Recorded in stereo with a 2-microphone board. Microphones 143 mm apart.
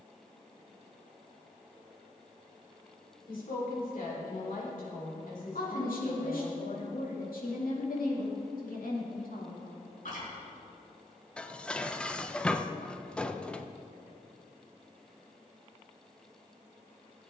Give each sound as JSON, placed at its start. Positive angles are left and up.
{"t": 3.3, "sound": "a woman speaking", "side_deg": 85, "distance_m": 4.5}
{"t": 5.5, "sound": "a woman speaking", "side_deg": 85, "distance_m": 3.0}
{"t": 10.1, "sound": "chewing", "side_deg": 70, "distance_m": 4.0}
{"t": 11.4, "sound": "dishes clattering", "side_deg": 5, "distance_m": 0.6}